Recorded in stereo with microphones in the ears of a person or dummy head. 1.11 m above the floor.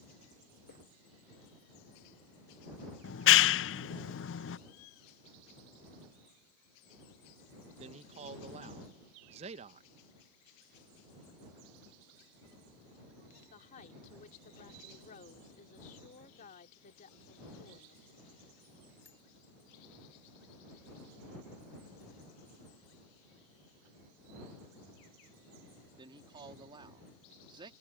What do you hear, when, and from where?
0.7 s footsteps: 60° left (ahead or behind)
3.0 s a clap: 60° left (ahead or behind)
7.8 s a man speaking: 35° right (ahead or behind)
13.5 s a woman speaking: 40° left (ahead or behind)
19.1 s a bicycle bell: 15° left (ahead or behind)
26.0 s a man speaking: 30° right (ahead or behind)